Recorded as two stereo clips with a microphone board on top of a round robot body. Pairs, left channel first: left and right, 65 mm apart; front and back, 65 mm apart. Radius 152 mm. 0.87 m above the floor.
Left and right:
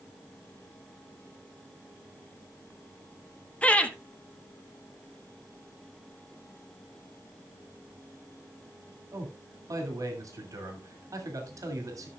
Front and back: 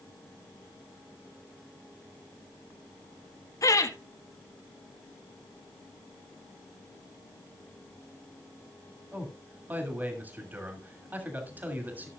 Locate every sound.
3.6 s laughter: 20° left, 1.8 m
9.1 s a man speaking: 120° right, 2.5 m